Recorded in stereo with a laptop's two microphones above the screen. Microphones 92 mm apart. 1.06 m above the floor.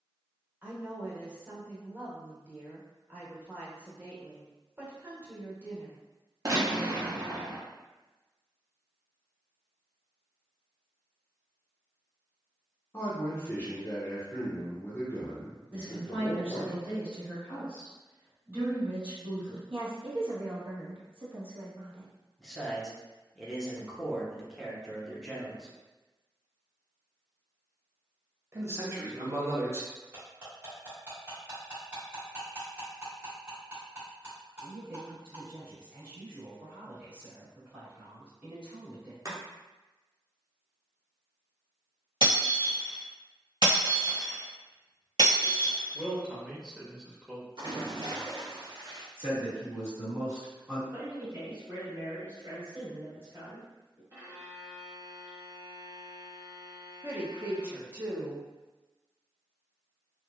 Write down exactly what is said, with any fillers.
I know it is something lovely, dear, I replied sedately, but come to your dinner. Pod went fishing that afternoon with a gun. This confined her several days to her house, during which Booth... Yes, it is a real bird. Supposed to have brought it. Besides, it is in accord with the character of their generals. And the sentries, among others. We did look to the judges as usual for holiday, sir, replied Tom, in a tone of death. Well, Tommy, said Missus Cole, said that he was the most un- What do you think? Spread to marry his friends didn't at this time. Pretty creature, too.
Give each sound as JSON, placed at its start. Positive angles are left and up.
{"t": 0.6, "sound": "a woman speaking", "side_deg": -20, "distance_m": 1.2}
{"t": 6.5, "sound": "a gunshot", "side_deg": -35, "distance_m": 0.7}
{"t": 12.9, "sound": "a man speaking", "side_deg": 25, "distance_m": 0.6}
{"t": 15.7, "sound": "a woman speaking", "side_deg": -20, "distance_m": 1.5}
{"t": 19.7, "sound": "a woman speaking", "side_deg": -80, "distance_m": 0.8}
{"t": 22.4, "sound": "a man speaking", "side_deg": 5, "distance_m": 0.6}
{"t": 28.5, "sound": "a man speaking", "side_deg": -30, "distance_m": 0.8}
{"t": 30.1, "sound": "cutlery clinking", "side_deg": -25, "distance_m": 1.4}
{"t": 34.6, "sound": "a woman speaking", "side_deg": -15, "distance_m": 1.2}
{"t": 39.2, "sound": "chopping", "side_deg": -35, "distance_m": 0.7}
{"t": 42.2, "sound": "breaking glass", "side_deg": -50, "distance_m": 1.6}
{"t": 45.9, "sound": "a man speaking", "side_deg": -10, "distance_m": 1.0}
{"t": 47.6, "sound": "a splash", "side_deg": -55, "distance_m": 1.1}
{"t": 49.2, "sound": "a man speaking", "side_deg": -25, "distance_m": 1.8}
{"t": 50.9, "sound": "a man speaking", "side_deg": -25, "distance_m": 1.6}
{"t": 54.1, "sound": "a violin", "side_deg": -25, "distance_m": 0.6}
{"t": 57.0, "sound": "a woman speaking", "side_deg": -20, "distance_m": 0.6}